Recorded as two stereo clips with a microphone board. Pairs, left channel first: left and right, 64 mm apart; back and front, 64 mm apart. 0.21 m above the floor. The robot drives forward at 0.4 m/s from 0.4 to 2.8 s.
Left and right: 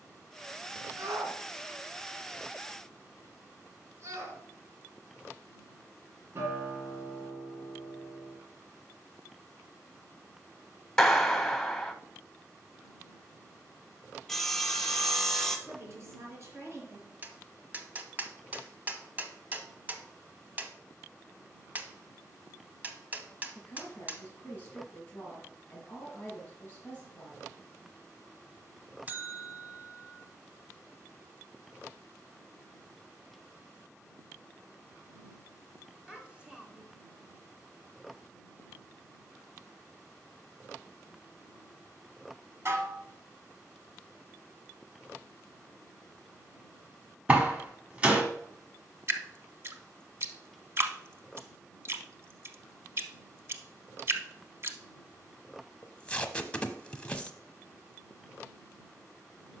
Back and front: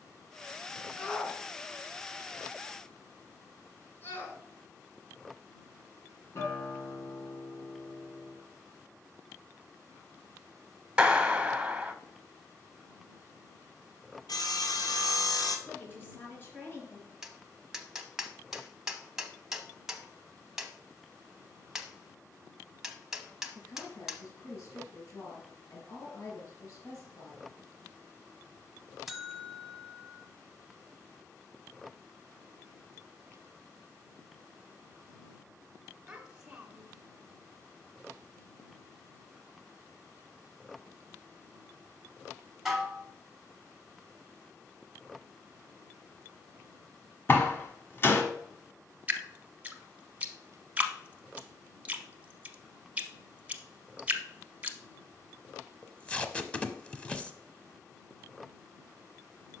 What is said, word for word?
Pretty strictly drawn, and all items were specified.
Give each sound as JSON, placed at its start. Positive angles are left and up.
{"t": 1.0, "sound": "a shout", "azimuth_deg": -105, "distance_m": 1.8}
{"t": 6.3, "sound": "a guitar", "azimuth_deg": -135, "distance_m": 2.0}
{"t": 11.0, "sound": "a clap", "azimuth_deg": 25, "distance_m": 0.8}
{"t": 14.3, "sound": "sawing", "azimuth_deg": 170, "distance_m": 1.1}
{"t": 15.7, "sound": "a woman speaking", "azimuth_deg": -130, "distance_m": 3.0}
{"t": 17.2, "sound": "tapping", "azimuth_deg": -75, "distance_m": 0.8}
{"t": 23.6, "sound": "a woman speaking", "azimuth_deg": 155, "distance_m": 4.0}
{"t": 29.1, "sound": "a buzzer", "azimuth_deg": -85, "distance_m": 0.6}
{"t": 36.1, "sound": "a child speaking", "azimuth_deg": -60, "distance_m": 1.0}
{"t": 42.6, "sound": "dishes clattering", "azimuth_deg": -85, "distance_m": 1.2}
{"t": 47.3, "sound": "a door slam", "azimuth_deg": -150, "distance_m": 1.2}
{"t": 49.1, "sound": "dripping", "azimuth_deg": -60, "distance_m": 0.7}
{"t": 55.8, "sound": "tape being pulled", "azimuth_deg": 130, "distance_m": 0.6}